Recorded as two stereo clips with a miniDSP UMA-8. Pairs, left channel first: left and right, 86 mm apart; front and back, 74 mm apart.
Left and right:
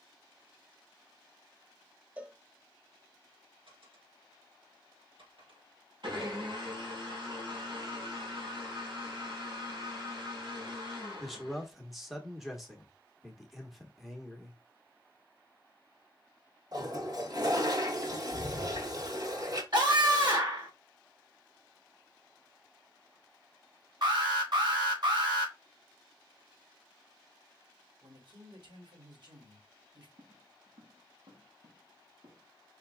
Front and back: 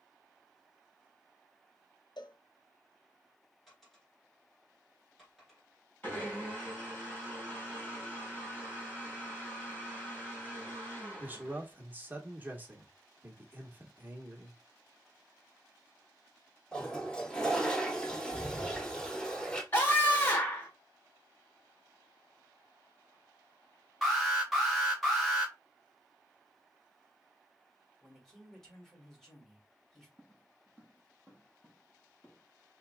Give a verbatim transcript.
This rough and sudden dressing made the infant angry. When the king returned from his journey, he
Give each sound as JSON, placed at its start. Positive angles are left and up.
{"t": 2.2, "sound": "a cowbell", "azimuth_deg": -15, "distance_m": 0.6}
{"t": 3.7, "sound": "a dropped coin", "azimuth_deg": -90, "distance_m": 3.5}
{"t": 6.0, "sound": "a blender", "azimuth_deg": -70, "distance_m": 3.5}
{"t": 11.2, "sound": "a man speaking", "azimuth_deg": 180, "distance_m": 1.1}
{"t": 16.7, "sound": "a toilet flushing", "azimuth_deg": -75, "distance_m": 1.1}
{"t": 19.7, "sound": "a scream", "azimuth_deg": -60, "distance_m": 1.8}
{"t": 24.0, "sound": "an alarm", "azimuth_deg": -95, "distance_m": 3.0}
{"t": 28.0, "sound": "a man speaking", "azimuth_deg": -85, "distance_m": 2.0}
{"t": 30.2, "sound": "footsteps", "azimuth_deg": -75, "distance_m": 1.2}